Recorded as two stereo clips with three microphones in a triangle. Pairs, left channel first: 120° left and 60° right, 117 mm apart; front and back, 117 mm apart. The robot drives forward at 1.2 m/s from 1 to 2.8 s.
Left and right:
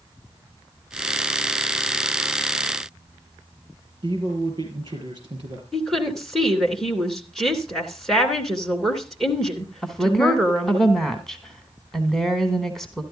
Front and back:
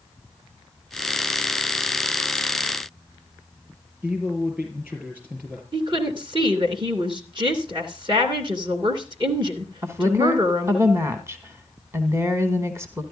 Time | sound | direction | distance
4.0 | a man speaking | 105° right | 4.5 m
5.7 | a woman speaking | 155° right | 2.5 m
9.8 | a woman speaking | 160° right | 1.1 m